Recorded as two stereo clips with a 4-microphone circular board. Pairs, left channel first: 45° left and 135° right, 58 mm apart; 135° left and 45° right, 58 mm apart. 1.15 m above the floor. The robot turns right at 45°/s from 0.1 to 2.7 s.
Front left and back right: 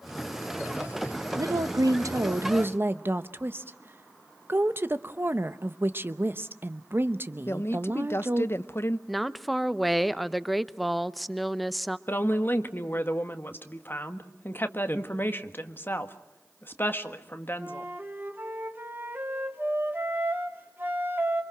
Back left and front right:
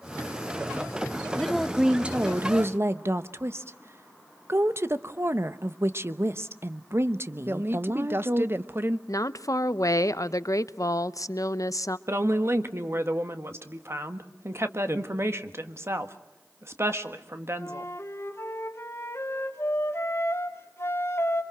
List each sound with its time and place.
1.4 s a woman speaking: 145° right, 0.9 m; by 8.5 s 85° right, 0.9 m
7.5 s a woman speaking: straight ahead, 0.8 m
9.1 s a woman speaking: 135° left, 0.8 m
12.1 s a woman speaking: 5° right, 1.5 m
17.6 s a flute: 175° left, 2.5 m